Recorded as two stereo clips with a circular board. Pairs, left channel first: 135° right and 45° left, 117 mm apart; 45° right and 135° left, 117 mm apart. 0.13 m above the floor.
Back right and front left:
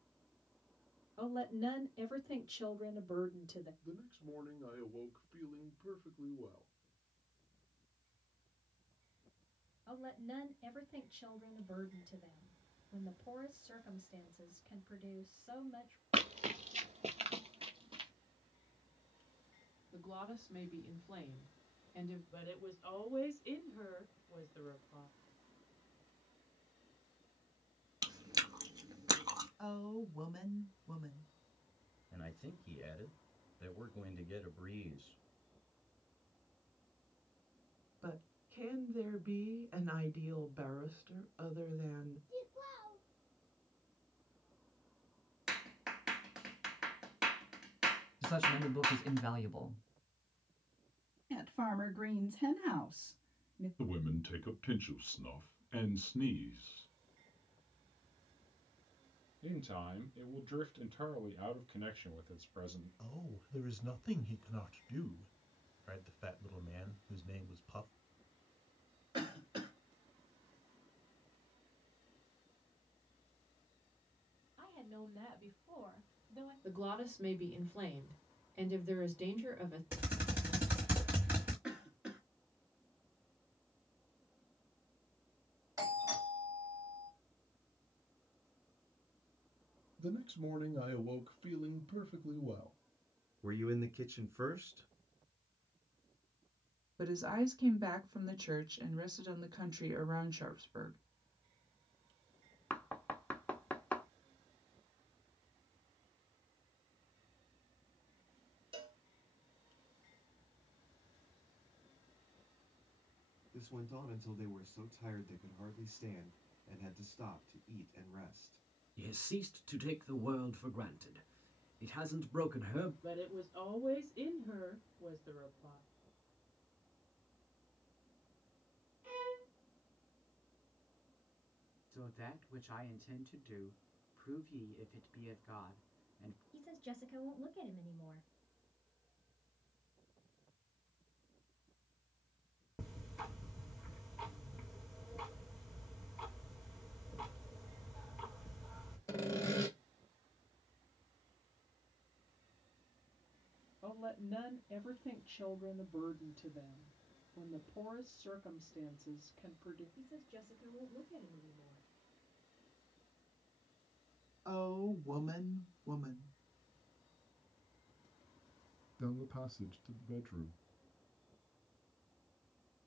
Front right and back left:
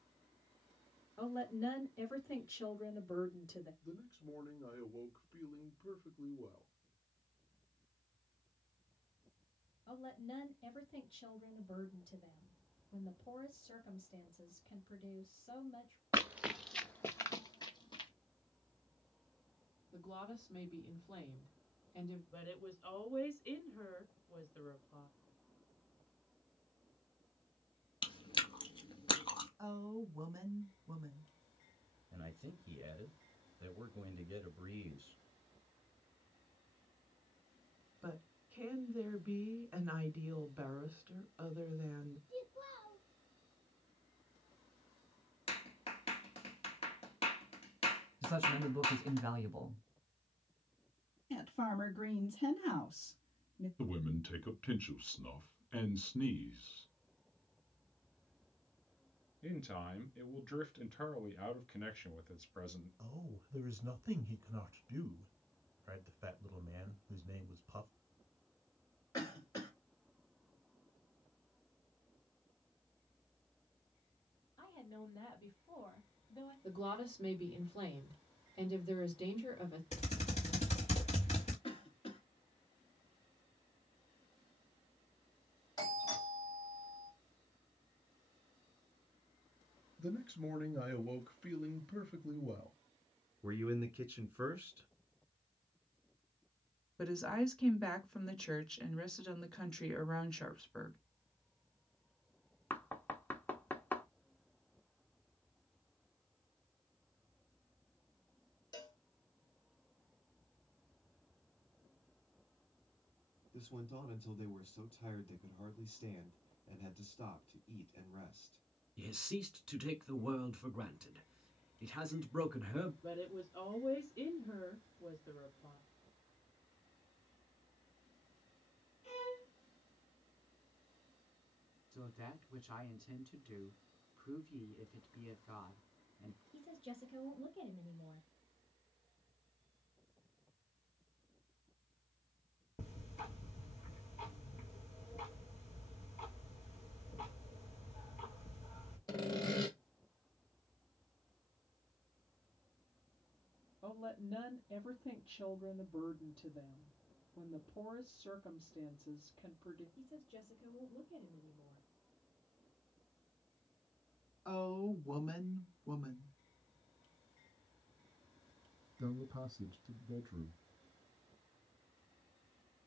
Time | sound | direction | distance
1.2 | a woman speaking | 5° left | 2 m
3.8 | a man speaking | 20° right | 1.8 m
9.9 | a woman speaking | 30° right | 2.5 m
16.1 | running footsteps | 70° left | 0.7 m
19.9 | a woman speaking | 10° right | 2.5 m
22.3 | a woman speaking | 95° right | 1.1 m
28.0 | chewing | 5° right | 0.6 m
29.6 | a woman speaking | 130° left | 1.1 m
32.1 | a man speaking | 145° left | 1.1 m
38.0 | a woman speaking | 90° left | 1.1 m
42.3 | a child speaking | 20° right | 2 m
45.5 | a clap | 40° right | 1.6 m
48.2 | a man speaking | 155° left | 1.3 m
51.3 | a woman speaking | 30° right | 2.5 m
53.8 | a man speaking | 100° right | 1.1 m
59.4 | a man speaking | 35° left | 1.5 m
63.0 | a man speaking | 140° left | 1.1 m
69.1 | a cough | 5° left | 2.5 m
74.6 | a woman speaking | straight ahead | 2.5 m
76.6 | a woman speaking | 20° right | 2.5 m
79.9 | typing on a keyboard | 25° right | 2 m
81.6 | a cough | 35° right | 1.8 m
85.8 | a doorbell | 10° right | 3 m
90.0 | a man speaking | 35° left | 2.5 m
93.4 | a man speaking | 80° left | 1.6 m
97.0 | a woman speaking | 35° left | 1.2 m
102.7 | knocking | 85° right | 0.7 m
108.7 | a cowbell | 5° left | 1.1 m
113.5 | a man speaking | 25° right | 2.5 m
119.0 | a man speaking | 70° left | 1.1 m
123.0 | a woman speaking | straight ahead | 1.3 m
129.0 | a violin | 30° right | 1.1 m
131.9 | a man speaking | 105° right | 1.7 m
136.5 | a woman speaking | 55° right | 1.7 m
142.8 | ticking | 40° right | 1.7 m
149.1 | sawing | 85° right | 1.3 m
153.8 | a woman speaking | 20° right | 2 m
160.0 | a woman speaking | 30° right | 2 m
164.4 | a woman speaking | 20° left | 1.2 m
169.0 | a man speaking | 145° left | 1.2 m